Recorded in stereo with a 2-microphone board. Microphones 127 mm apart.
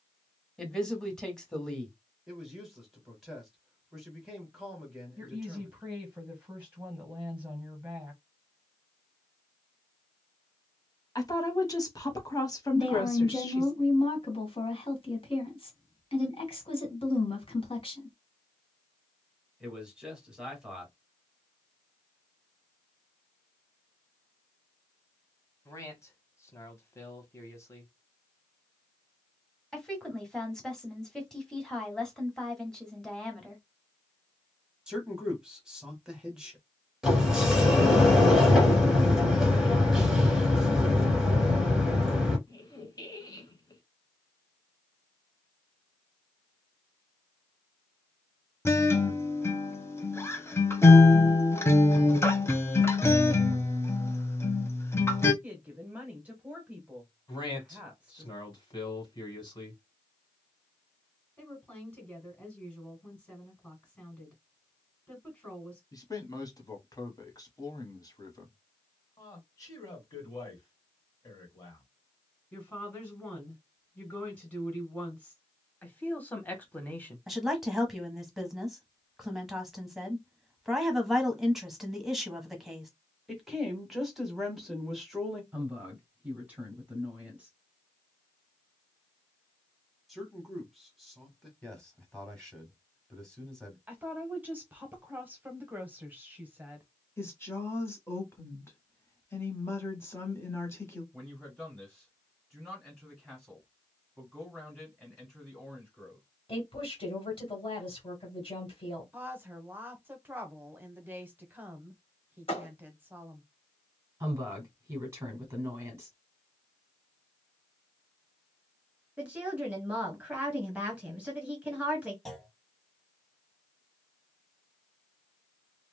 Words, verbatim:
It visibly takes the lead. It was useless to protest, for she became calm again. You're easy prey for the first one that lands on your back. I thought I would just pop across from the grocer's. They are in general She's... remarkable for a healthy appearance and an exquisite bloom of complexion. It was just as I thought. Grant, snarled Phil furiously. I frequently found specimens fifty feet high, less than five inches in diameter. Certain groups sought the headship. He had given money to poor people. Grant, Perhaps. snarled Phil furiously. They were playing together as usual when seven o'clock sounded. The patrol was... He spent most of October exploring this river. Ah, oh, cheer up, good wife, Eric laughed. Your father's won. You're going to do what he wants. I feel some explanation. I should like to help you in this business, Clement Austin said, for I have a vital interest in the issue of the case. It came just as Remsen was strolling. Humbug, he returned with annoyance. Certain groups sought the... Yes, I thought I should, but as soon as I... I thought I would just pop across from the grocer's, she said. His jaws opened, and he muttered some inarticulate... When you have done this, do not enter the castle, but go round it and enter the orange grove. They pushed it over to the lattice work of the jump field. Cause her lots of trouble in the days to come, he chanted solemn. Humbug, he returned with annoyance. The children and mob crowding about him so that he can hardly...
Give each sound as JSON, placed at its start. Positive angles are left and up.
{"t": 0.6, "sound": "a man speaking", "side_deg": 5, "distance_m": 1.2}
{"t": 2.3, "sound": "a man speaking", "side_deg": 0, "distance_m": 1.3}
{"t": 5.2, "sound": "a woman speaking", "side_deg": -15, "distance_m": 1.0}
{"t": 11.2, "sound": "a woman speaking", "side_deg": 30, "distance_m": 1.1}
{"t": 12.7, "sound": "a woman speaking", "side_deg": 50, "distance_m": 1.5}
{"t": 19.6, "sound": "a man speaking", "side_deg": -5, "distance_m": 1.7}
{"t": 25.6, "sound": "a man speaking", "side_deg": 25, "distance_m": 1.0}
{"t": 29.7, "sound": "a woman speaking", "side_deg": 5, "distance_m": 1.4}
{"t": 34.9, "sound": "a man speaking", "side_deg": -5, "distance_m": 1.3}
{"t": 37.0, "sound": "a sliding door", "side_deg": -5, "distance_m": 1.5}
{"t": 42.5, "sound": "a squeak", "side_deg": 30, "distance_m": 0.8}
{"t": 48.6, "sound": "a guitar", "side_deg": 20, "distance_m": 0.6}
{"t": 55.4, "sound": "a woman speaking", "side_deg": -10, "distance_m": 1.1}
{"t": 57.3, "sound": "a man speaking", "side_deg": 40, "distance_m": 2.0}
{"t": 61.4, "sound": "a woman speaking", "side_deg": 10, "distance_m": 2.0}
{"t": 65.9, "sound": "a man speaking", "side_deg": 30, "distance_m": 1.1}
{"t": 69.2, "sound": "a man speaking", "side_deg": 30, "distance_m": 1.6}
{"t": 72.5, "sound": "a woman speaking", "side_deg": 10, "distance_m": 2.0}
{"t": 75.8, "sound": "a man speaking", "side_deg": 15, "distance_m": 1.0}
{"t": 77.3, "sound": "a woman speaking", "side_deg": -5, "distance_m": 1.2}
{"t": 83.3, "sound": "a woman speaking", "side_deg": 0, "distance_m": 1.3}
{"t": 85.5, "sound": "a woman speaking", "side_deg": -10, "distance_m": 1.7}
{"t": 90.1, "sound": "a man speaking", "side_deg": 0, "distance_m": 1.2}
{"t": 91.6, "sound": "a man speaking", "side_deg": 5, "distance_m": 1.5}
{"t": 93.9, "sound": "a woman speaking", "side_deg": -15, "distance_m": 1.1}
{"t": 97.2, "sound": "a woman speaking", "side_deg": 20, "distance_m": 1.3}
{"t": 101.1, "sound": "a man speaking", "side_deg": 0, "distance_m": 1.7}
{"t": 106.5, "sound": "a woman speaking", "side_deg": 40, "distance_m": 2.0}
{"t": 109.1, "sound": "a woman speaking", "side_deg": -15, "distance_m": 0.9}
{"t": 112.5, "sound": "a thud", "side_deg": 55, "distance_m": 1.5}
{"t": 114.2, "sound": "a woman speaking", "side_deg": -25, "distance_m": 1.6}
{"t": 119.2, "sound": "a woman speaking", "side_deg": -10, "distance_m": 1.6}
{"t": 122.2, "sound": "a clunk", "side_deg": 0, "distance_m": 0.9}